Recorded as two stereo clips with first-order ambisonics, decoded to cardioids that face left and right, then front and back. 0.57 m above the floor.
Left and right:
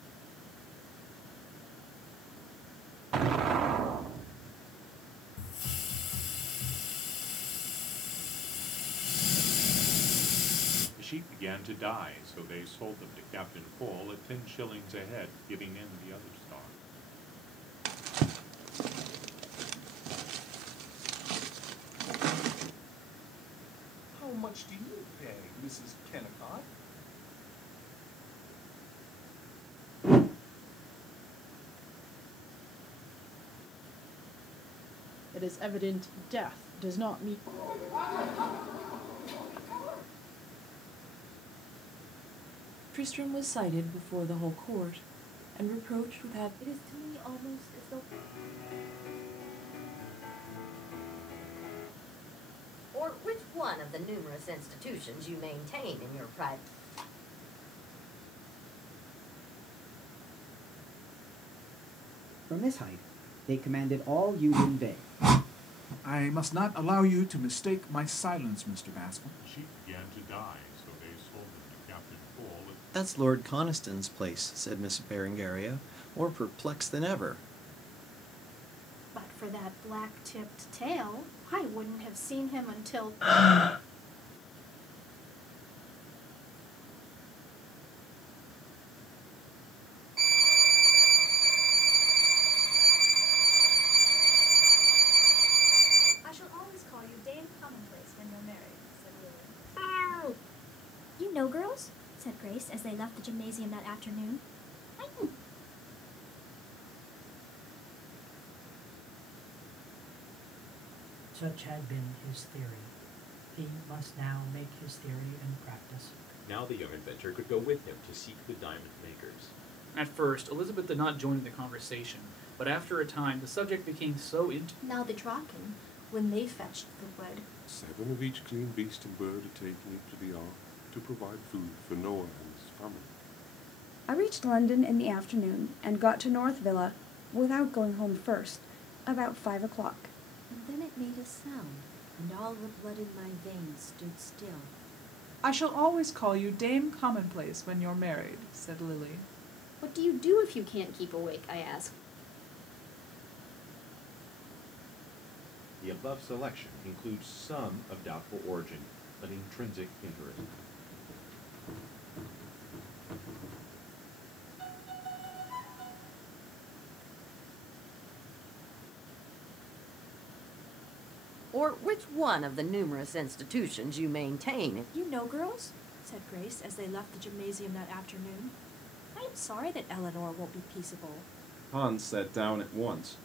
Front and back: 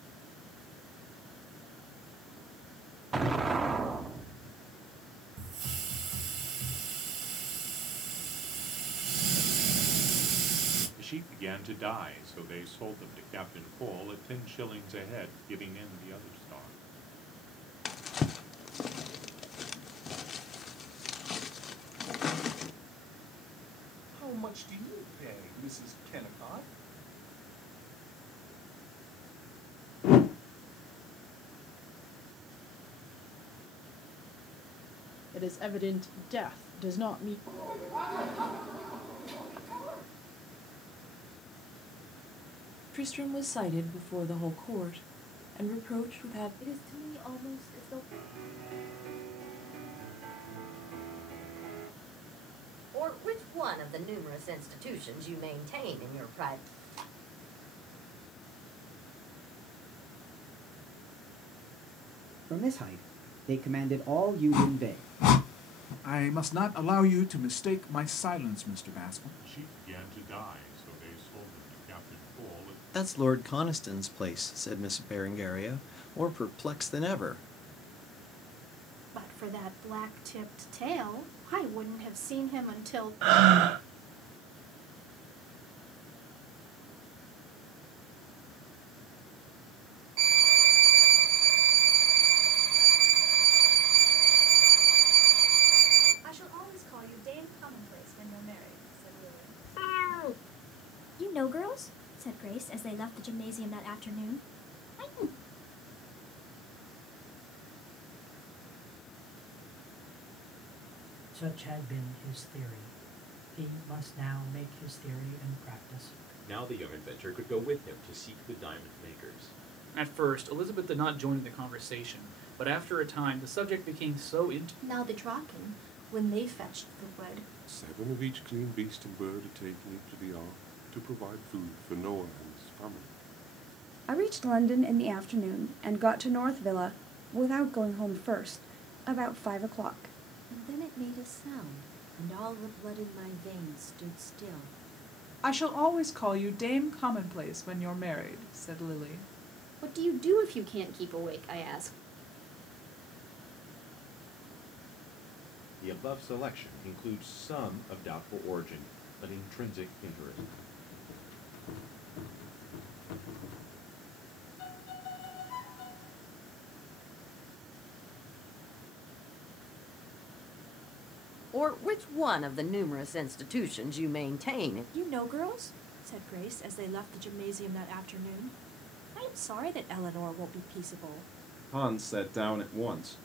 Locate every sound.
3.1 s an explosion: 120° right, 0.7 m
5.4 s a hiss: 140° left, 2.5 m
11.0 s a man speaking: 145° right, 1.0 m
17.9 s a drawer: 65° right, 0.6 m
24.1 s a man speaking: 145° left, 3 m
30.0 s a whoosh: 5° right, 0.8 m
35.3 s a woman speaking: 5° right, 0.6 m
37.5 s laughter: 105° left, 1.2 m
42.9 s a woman speaking: 70° right, 1.1 m
46.6 s a woman speaking: 60° right, 1.0 m
48.1 s a piano: 145° left, 2 m
52.9 s a woman speaking: 175° right, 2.5 m
56.7 s chewing: 170° left, 2.0 m
62.5 s a man speaking: 145° right, 0.7 m
64.5 s a whoosh: 25° right, 1.3 m
66.0 s a man speaking: 15° left, 0.9 m
69.4 s a man speaking: 110° left, 1.8 m
72.9 s a man speaking: 35° right, 0.6 m
79.1 s a woman speaking: 170° right, 1.6 m
83.2 s breathing: 165° left, 0.8 m
90.2 s a violin: 160° right, 1.0 m
96.2 s a woman speaking: 170° left, 2.5 m
99.6 s a cat meowing: 15° left, 0.9 m
101.2 s a woman speaking: 35° left, 1.1 m
105.2 s a cat meowing: straight ahead, 2.0 m
111.3 s a man speaking: 100° right, 1.8 m
116.4 s a man speaking: 105° left, 1.1 m
119.9 s a man speaking: 150° right, 1.4 m
124.8 s a woman speaking: 165° left, 1.6 m
127.7 s a man speaking: 140° left, 0.8 m
134.1 s a woman speaking: 125° left, 0.9 m
140.5 s a woman speaking: 145° right, 0.7 m
145.4 s a woman speaking: 85° right, 1.1 m
149.8 s a woman speaking: 130° left, 1.4 m
155.8 s a man speaking: straight ahead, 1.1 m
160.4 s a rattle: 15° right, 2.5 m
164.6 s a violin: 25° right, 2 m
171.5 s a woman speaking: 60° right, 0.6 m
174.9 s a woman speaking: 175° left, 0.9 m
181.7 s a man speaking: 115° right, 0.7 m